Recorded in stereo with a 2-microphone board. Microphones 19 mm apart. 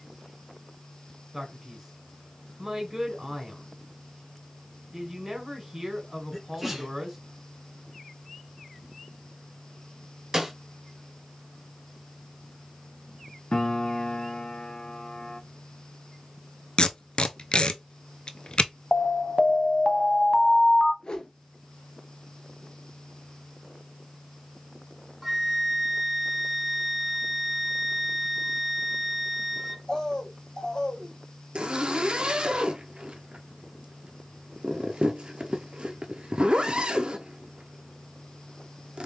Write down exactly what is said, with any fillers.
Socrates. My good Ion, did you never hear of Apollodorus?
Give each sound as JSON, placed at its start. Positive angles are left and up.
{"t": 1.3, "sound": "a man speaking", "side_deg": -15, "distance_m": 1.6}
{"t": 6.3, "sound": "a sneeze", "side_deg": -5, "distance_m": 2.5}
{"t": 10.3, "sound": "a snare drum", "side_deg": -25, "distance_m": 1.7}
{"t": 13.5, "sound": "a piano", "side_deg": 50, "distance_m": 0.7}
{"t": 16.8, "sound": "tape being pulled", "side_deg": 50, "distance_m": 0.5}
{"t": 18.9, "sound": "an alarm", "side_deg": 25, "distance_m": 0.8}
{"t": 21.0, "sound": "a whoosh", "side_deg": 45, "distance_m": 0.8}
{"t": 25.2, "sound": "a flute", "side_deg": -5, "distance_m": 1.7}
{"t": 29.9, "sound": "a bird", "side_deg": 45, "distance_m": 2.0}
{"t": 31.6, "sound": "a zipper", "side_deg": -55, "distance_m": 0.8}